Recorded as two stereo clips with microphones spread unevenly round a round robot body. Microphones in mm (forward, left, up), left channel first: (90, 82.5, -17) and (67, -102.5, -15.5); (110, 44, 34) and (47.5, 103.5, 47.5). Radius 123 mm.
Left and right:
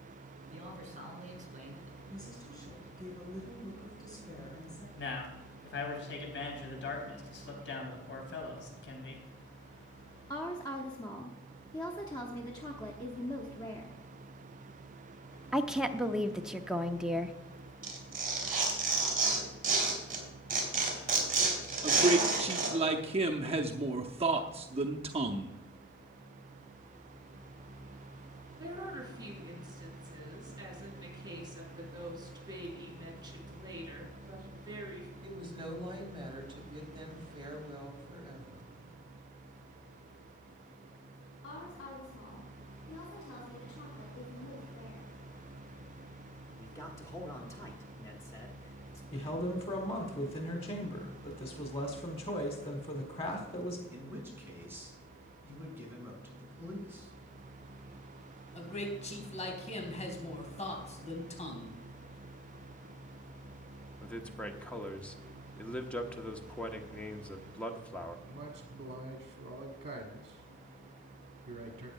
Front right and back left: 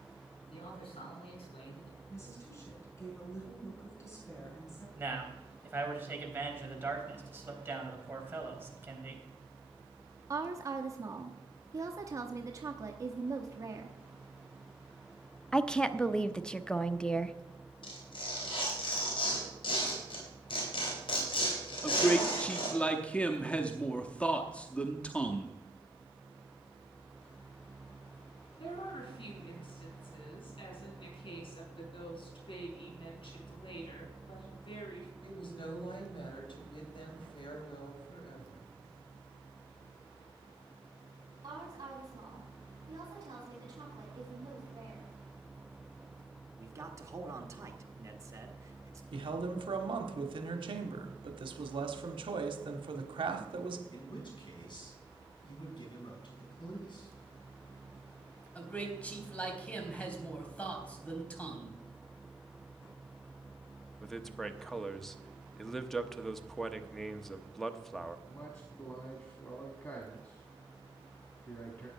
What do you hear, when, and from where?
0.5 s a man speaking: 50° right, 6.5 m; by 2.0 s 45° right, 5 m
2.1 s a woman speaking: 10° left, 5.5 m
5.0 s a man speaking: 70° left, 4 m
10.3 s a woman speaking: 130° left, 0.9 m
15.5 s a woman speaking: 15° right, 0.6 m
17.8 s tearing paper: 55° right, 4 m
21.8 s a man speaking: 85° right, 0.7 m
28.6 s a woman speaking: 30° right, 5.5 m
35.2 s a woman speaking: 35° right, 4 m
41.4 s a woman speaking: 100° left, 4.5 m
46.6 s a man speaking: 135° left, 1.3 m
49.1 s a man speaking: 145° left, 1.4 m
53.9 s a man speaking: 20° right, 6.5 m
58.5 s a man speaking: 30° left, 4 m
64.0 s a man speaking: 10° left, 1.0 m
68.3 s a man speaking: 100° right, 1.3 m